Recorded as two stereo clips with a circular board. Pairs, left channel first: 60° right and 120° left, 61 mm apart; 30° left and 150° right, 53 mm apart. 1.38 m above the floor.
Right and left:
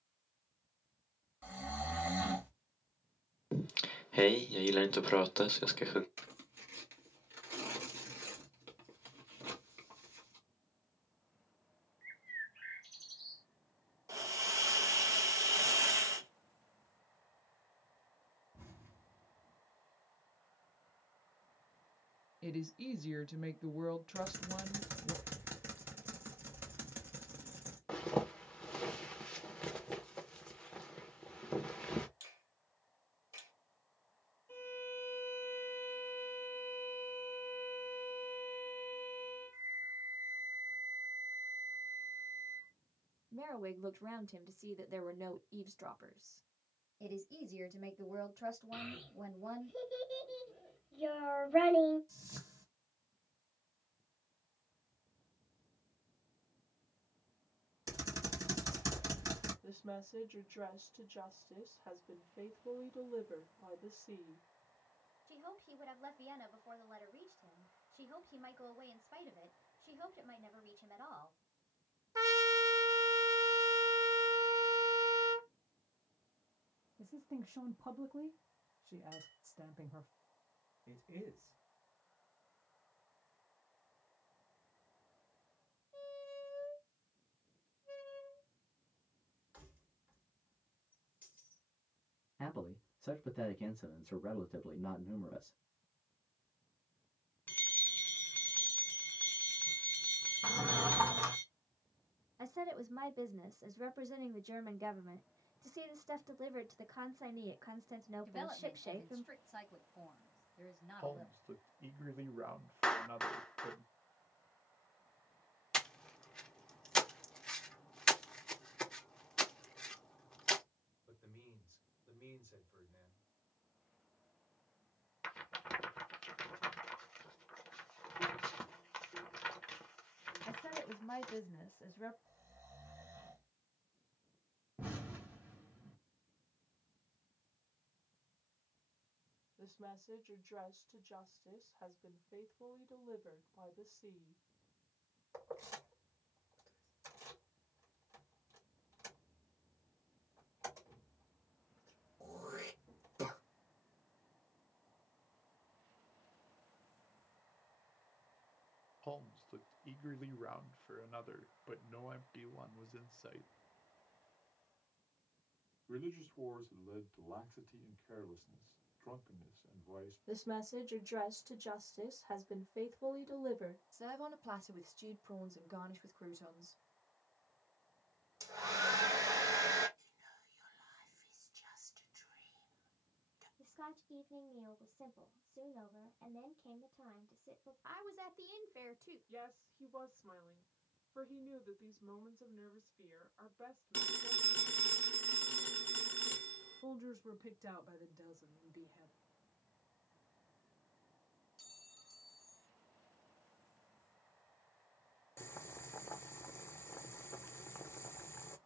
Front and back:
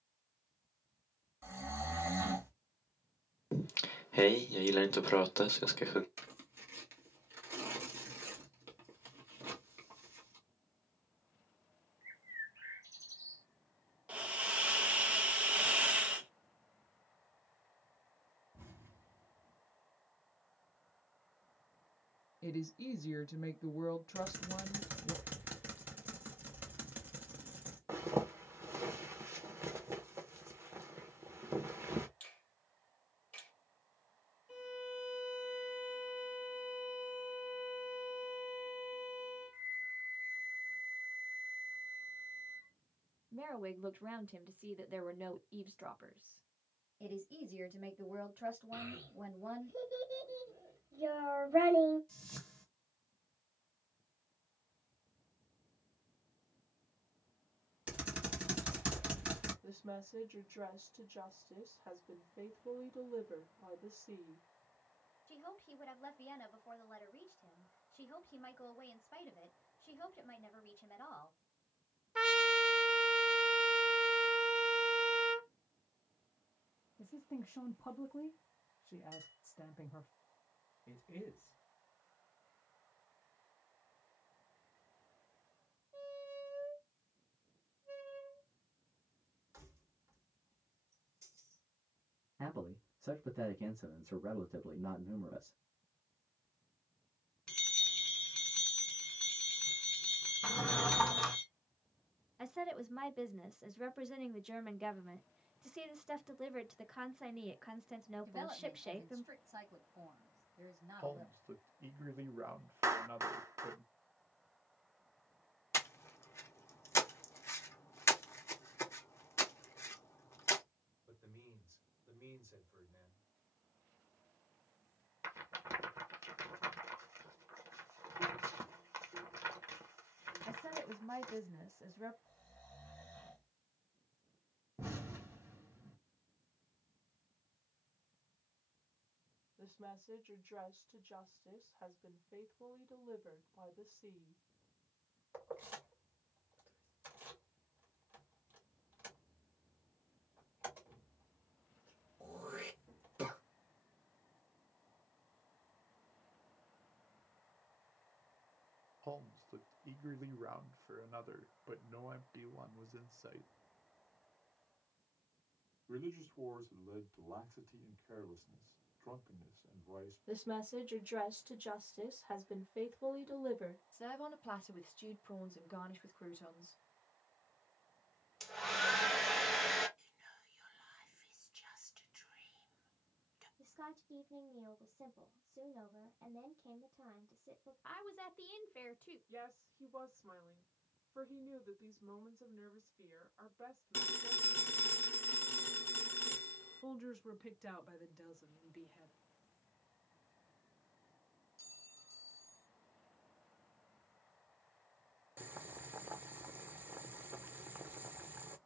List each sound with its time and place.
1.4 s snoring: straight behind, 2.5 m
3.5 s singing: 5° left, 0.7 m
6.2 s tearing paper: 170° left, 1.8 m
12.0 s a bird: 150° right, 2.5 m
14.1 s a hiss: 145° left, 0.8 m
18.5 s an explosion: 170° left, 2.5 m
22.4 s a woman speaking: 40° left, 0.8 m
24.1 s typing on a keyboard: 165° left, 1.0 m
27.9 s a zipper: 130° right, 0.8 m
32.2 s a finger snap: 95° left, 1.4 m
34.5 s a violin: 90° right, 1.0 m
39.5 s a flute: 165° left, 0.7 m
43.3 s a woman speaking: 155° left, 0.8 m
47.0 s a woman speaking: 155° left, 1.9 m
48.7 s a child speaking: 155° right, 1.7 m
52.1 s a whoosh: 105° left, 1.4 m
57.9 s typing on a keyboard: 145° left, 1.7 m
59.6 s a woman speaking: 175° left, 1.8 m
65.3 s a woman speaking: 75° left, 1.3 m
72.2 s a trumpet: 140° left, 0.6 m
77.0 s a woman speaking: 80° left, 0.6 m
79.1 s a clink: 175° left, 2.0 m
80.9 s a man speaking: 75° left, 1.5 m
85.9 s a squeak: 110° right, 1.1 m
89.5 s keys jangling: 175° right, 2.5 m
92.4 s a man speaking: 140° right, 1.4 m
97.5 s a bell: 40° right, 1.4 m
100.4 s a drawer: 120° left, 0.8 m
102.4 s a woman speaking: 130° left, 0.7 m
108.2 s a woman speaking: 155° right, 2.0 m
111.0 s a man speaking: 170° left, 0.9 m
112.8 s a clap: 135° right, 0.5 m
115.7 s breathing: 15° left, 0.6 m
121.1 s a man speaking: 175° left, 2.5 m
125.2 s a rattle: 135° right, 0.9 m
130.4 s a woman speaking: 120° right, 0.9 m
132.2 s snoring: 85° left, 1.6 m
134.8 s an explosion: straight behind, 1.7 m
139.6 s a woman speaking: 155° left, 1.8 m
145.3 s keys jangling: 160° left, 1.9 m
152.2 s throat clearing: 150° left, 1.5 m
159.0 s a man speaking: 140° right, 0.5 m
165.9 s a man speaking: straight behind, 2 m
170.3 s a woman speaking: 150° left, 1.5 m
173.9 s a woman speaking: 90° left, 0.8 m
178.4 s a hair dryer: 120° left, 0.9 m
180.0 s whispering: 135° left, 1.0 m
183.6 s a woman speaking: 175° right, 1.1 m
187.8 s a woman speaking: 90° left, 0.9 m
189.3 s a woman speaking: straight behind, 2.0 m
193.9 s a phone ringing: 10° right, 0.6 m
196.8 s a woman speaking: 115° left, 1.0 m
201.6 s a clink: 150° right, 2.5 m
205.4 s boiling: 100° right, 0.5 m